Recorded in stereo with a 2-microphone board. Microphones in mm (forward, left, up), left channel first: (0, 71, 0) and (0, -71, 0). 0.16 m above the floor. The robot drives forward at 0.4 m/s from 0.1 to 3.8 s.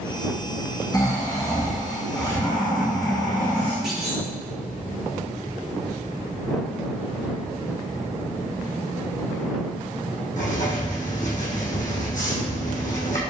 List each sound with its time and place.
0.9 s snoring: 25° left (ahead or behind), 2.5 m; by 3.7 s 20° left (ahead or behind), 3.5 m
3.8 s a clunk: centre (ahead or behind), 2.5 m
10.4 s writing: 65° left (ahead or behind), 2.5 m